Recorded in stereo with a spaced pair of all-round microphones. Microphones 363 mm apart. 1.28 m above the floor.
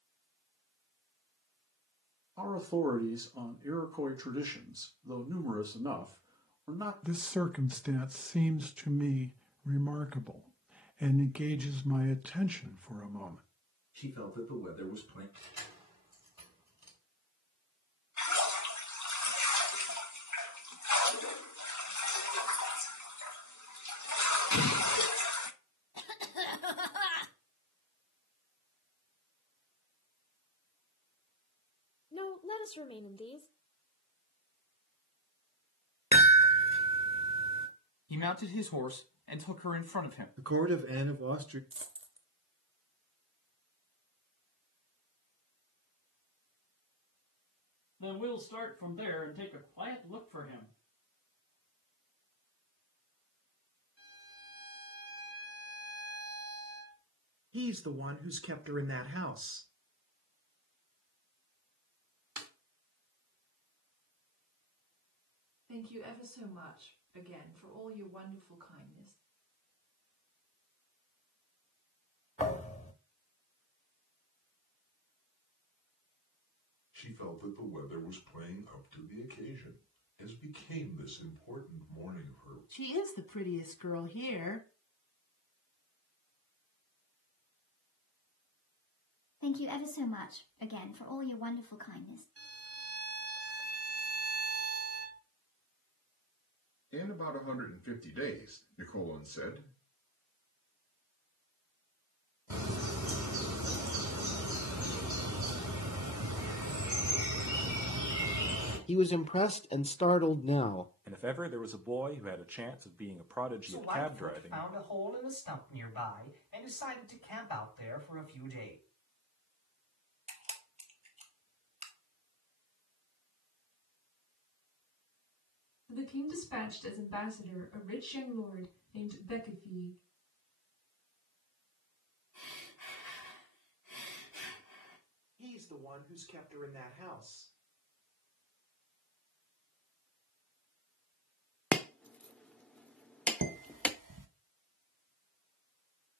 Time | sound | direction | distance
2.4 | a man speaking | 10° right (ahead or behind) | 2 m
7.0 | a man speaking | 5° right (ahead or behind) | 1.0 m
13.9 | a man speaking | 45° left (ahead or behind) | 4 m
15.3 | keys jangling | 15° right (ahead or behind) | 5.5 m
18.2 | a splash | 50° left (ahead or behind) | 0.8 m
24.5 | an explosion | 50° left (ahead or behind) | 0.6 m
26.0 | a cough | 85° left | 0.9 m
32.1 | a woman speaking | 15° left (ahead or behind) | 0.8 m
36.1 | a chime | 25° left (ahead or behind) | 2 m
38.1 | a man speaking | 80° left | 1.1 m
40.4 | a man speaking | 40° right (ahead or behind) | 1.2 m
41.7 | a dropped coin | 35° right (ahead or behind) | 0.8 m
48.0 | a man speaking | 75° left (ahead or behind) | 2.5 m
54.0 | a violin | 45° right (ahead or behind) | 4 m
57.5 | a man speaking | 35° right (ahead or behind) | 1.1 m
62.4 | a snare drum | 50° right (ahead or behind) | 1.5 m
65.7 | a woman speaking | 50° right (ahead or behind) | 4 m
72.4 | a thud | 20° left (ahead or behind) | 1.1 m
77.0 | a man speaking | 80° left | 5 m
82.7 | a woman speaking | 60° left (ahead or behind) | 1.3 m
89.4 | a woman speaking | 70° left (ahead or behind) | 1.7 m
92.4 | a violin | 40° right (ahead or behind) | 0.7 m
96.9 | a man speaking | 35° left (ahead or behind) | 2.5 m
102.5 | a bird | 50° right (ahead or behind) | 3 m
108.9 | a man speaking | 15° left (ahead or behind) | 0.7 m
111.1 | a man speaking | 5° right (ahead or behind) | 1.0 m
113.7 | a man speaking | 75° left (ahead or behind) | 5.5 m
120.3 | a camera shutter | 20° right (ahead or behind) | 1.5 m
125.9 | a woman speaking | 75° left (ahead or behind) | 5.5 m
132.3 | breathing | 55° left (ahead or behind) | 2.5 m
135.4 | a man speaking | 15° right (ahead or behind) | 3.5 m
141.7 | chopping | 5° left (ahead or behind) | 0.6 m
143.4 | dishes clattering | 55° right (ahead or behind) | 1.1 m